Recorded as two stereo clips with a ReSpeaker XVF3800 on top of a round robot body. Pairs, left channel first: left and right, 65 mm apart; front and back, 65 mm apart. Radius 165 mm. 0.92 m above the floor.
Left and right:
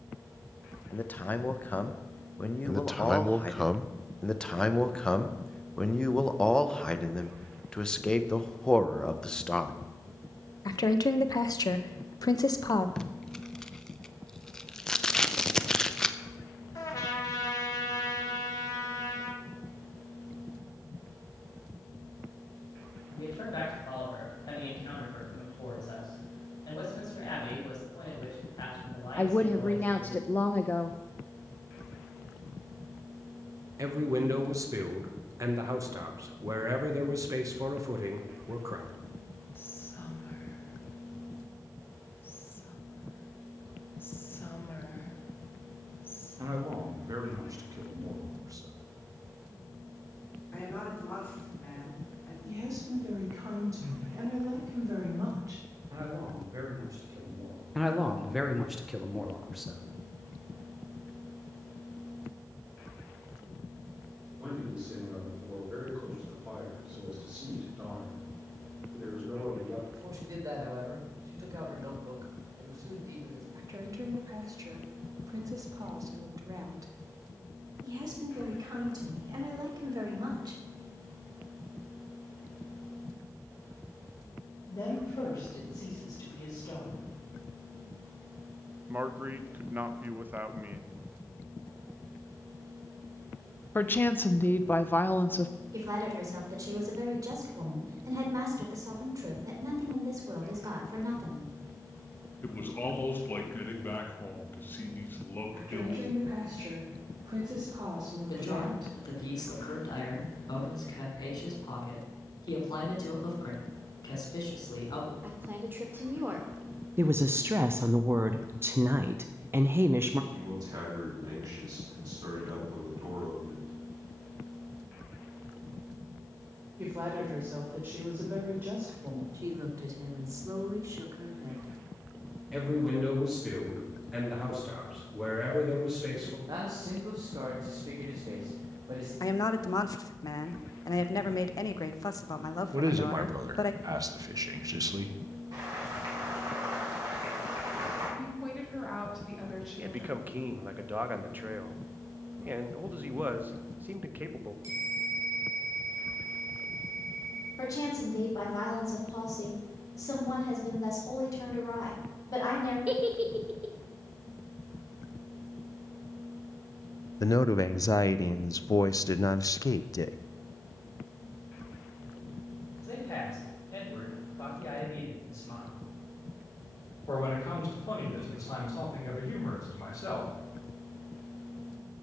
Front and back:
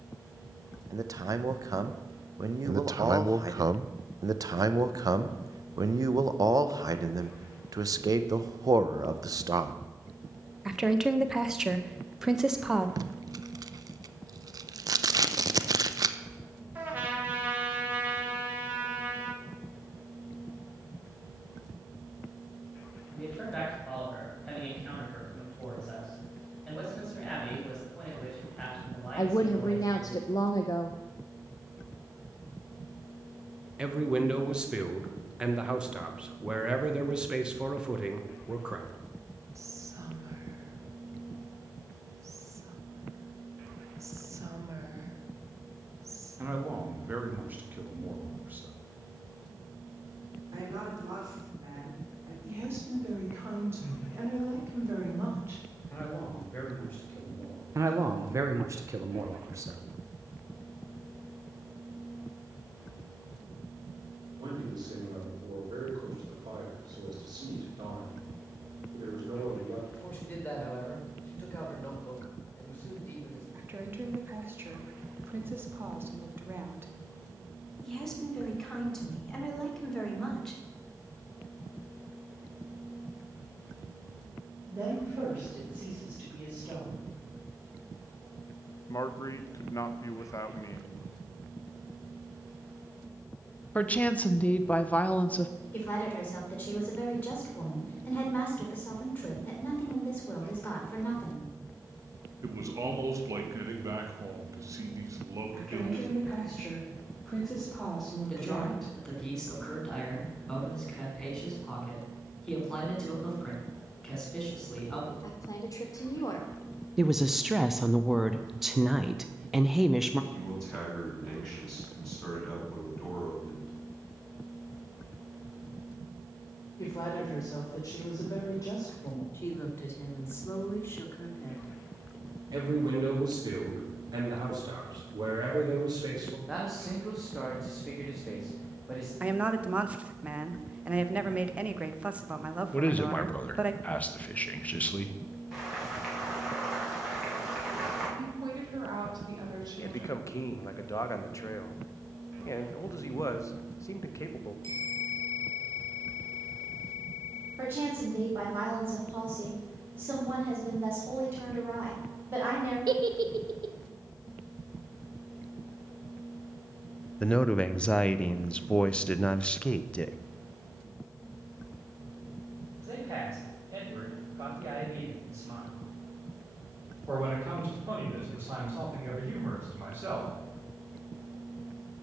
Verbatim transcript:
And the time will come when you will all hide in And the time will come when you will all hide in them to escape the horror of the storm. After entering the pasture, Princess paused. We had turned back to follow her, having encountered her coming towards us, and Westminster Abbey was the point at which we passed from the light. I would have renounced it long ago. Every window was filled, and the housetops, wherever there was space for a footing, were crowded. Summer. Summer. Summer. And I long very much to kill a mortal yourself. I love lots of man. He has been very kind to me, and I like him very much. And I long very much to kill a mortal. And I long very much to kill a mortal yourself. One people sitting around the floor very close to the fire, so as to see to dawn. There was no one left. Before she did that, however, she took out her notebook and pursued deep in its. After entering the pasture, Princess paused and looked round. He has been very kind to me, and I like him very much. Then first it ceases to be a stone. Marguerite could not be without me. Perchance indeed by violence of... She flattered herself that she was a very just woman, and had mastered the solemn truth that nothing in this world is got for nothing. It was almost like getting back home to see these love-filled... Entering the pasture, Princess paused and looked around. The piece of her attire, opened his capacious pocket. He applied it to a hooker, suspiciously up. I planned a trip to New York. There was a stress on the word tonight, and Hamish... Mar he was haggard and anxious, and started up with the door open. She flattered herself that she was a very just woman. She looked at him and slowly shook her head. Every window was filled, and the housetops, wherever there was space for... Not a single star disfigured his face, but his... I am not a demonstrative man, and I have never made any great fuss about my love for my daughter. What is it, my brother? But I... asked the fish anxiously. He pointed her out to the other children. He had become keen, like a dog on the trail. And, old as he was, seemed incapable. Perchance indeed, by violence of palsy, someone has been thus wholly turned awry. But I never... The note of anxiety in his voice did not escape Dick. As they passed, Edward caught the eye of Edith and smiled. For when it comes to funny business, I'm something of a humorist myself.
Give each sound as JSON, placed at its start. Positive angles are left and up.
{"t": 0.9, "sound": "a man speaking", "azimuth_deg": 150, "distance_m": 0.8}
{"t": 2.6, "sound": "a man speaking", "azimuth_deg": 180, "distance_m": 0.6}
{"t": 4.2, "sound": "a man speaking", "azimuth_deg": 165, "distance_m": 0.8}
{"t": 10.7, "sound": "a woman speaking", "azimuth_deg": 100, "distance_m": 0.8}
{"t": 13.0, "sound": "tape being pulled", "azimuth_deg": 170, "distance_m": 0.5}
{"t": 16.8, "sound": "a trumpet", "azimuth_deg": 115, "distance_m": 1.7}
{"t": 23.1, "sound": "a man speaking", "azimuth_deg": 90, "distance_m": 4.0}
{"t": 29.2, "sound": "a woman speaking", "azimuth_deg": 30, "distance_m": 0.7}
{"t": 33.8, "sound": "a man speaking", "azimuth_deg": -105, "distance_m": 1.3}
{"t": 39.5, "sound": "whispering", "azimuth_deg": 145, "distance_m": 1.5}
{"t": 46.4, "sound": "a man speaking", "azimuth_deg": -115, "distance_m": 1.9}
{"t": 50.5, "sound": "a woman speaking", "azimuth_deg": 150, "distance_m": 4.0}
{"t": 52.4, "sound": "a woman speaking", "azimuth_deg": -125, "distance_m": 3.0}
{"t": 55.9, "sound": "a man speaking", "azimuth_deg": -65, "distance_m": 4.5}
{"t": 57.8, "sound": "a man speaking", "azimuth_deg": -175, "distance_m": 1.2}
{"t": 64.4, "sound": "a man speaking", "azimuth_deg": -165, "distance_m": 3.0}
{"t": 69.9, "sound": "a man speaking", "azimuth_deg": -70, "distance_m": 4.0}
{"t": 73.5, "sound": "a woman speaking", "azimuth_deg": -120, "distance_m": 1.7}
{"t": 77.8, "sound": "a woman speaking", "azimuth_deg": -85, "distance_m": 3.0}
{"t": 84.7, "sound": "a woman speaking", "azimuth_deg": 115, "distance_m": 4.5}
{"t": 88.9, "sound": "a man speaking", "azimuth_deg": -30, "distance_m": 1.0}
{"t": 93.8, "sound": "a woman speaking", "azimuth_deg": 55, "distance_m": 0.9}
{"t": 95.7, "sound": "a woman speaking", "azimuth_deg": -65, "distance_m": 4.0}
{"t": 102.4, "sound": "a man speaking", "azimuth_deg": 145, "distance_m": 1.8}
{"t": 105.5, "sound": "a woman speaking", "azimuth_deg": -90, "distance_m": 2.5}
{"t": 108.3, "sound": "a man speaking", "azimuth_deg": 85, "distance_m": 4.0}
{"t": 115.2, "sound": "a woman speaking", "azimuth_deg": -35, "distance_m": 1.7}
{"t": 117.0, "sound": "a woman speaking", "azimuth_deg": -95, "distance_m": 0.7}
{"t": 120.3, "sound": "a man speaking", "azimuth_deg": -80, "distance_m": 5.5}
{"t": 126.8, "sound": "a woman speaking", "azimuth_deg": -40, "distance_m": 2.0}
{"t": 129.3, "sound": "a woman speaking", "azimuth_deg": -55, "distance_m": 2.5}
{"t": 132.5, "sound": "a man speaking", "azimuth_deg": 180, "distance_m": 2.5}
{"t": 136.5, "sound": "a man speaking", "azimuth_deg": -90, "distance_m": 2.0}
{"t": 139.2, "sound": "a woman speaking", "azimuth_deg": 110, "distance_m": 0.8}
{"t": 142.7, "sound": "a man speaking", "azimuth_deg": -70, "distance_m": 1.1}
{"t": 145.5, "sound": "boiling", "azimuth_deg": -95, "distance_m": 4.0}
{"t": 148.2, "sound": "a woman speaking", "azimuth_deg": -175, "distance_m": 3.0}
{"t": 149.8, "sound": "a man speaking", "azimuth_deg": -30, "distance_m": 1.3}
{"t": 154.6, "sound": "a bell", "azimuth_deg": -55, "distance_m": 3.5}
{"t": 157.6, "sound": "a woman speaking", "azimuth_deg": 120, "distance_m": 4.0}
{"t": 162.9, "sound": "a giggle", "azimuth_deg": -160, "distance_m": 0.9}
{"t": 167.2, "sound": "a man speaking", "azimuth_deg": 70, "distance_m": 0.6}
{"t": 172.8, "sound": "a man speaking", "azimuth_deg": 140, "distance_m": 5.5}
{"t": 177.1, "sound": "a man speaking", "azimuth_deg": 120, "distance_m": 4.0}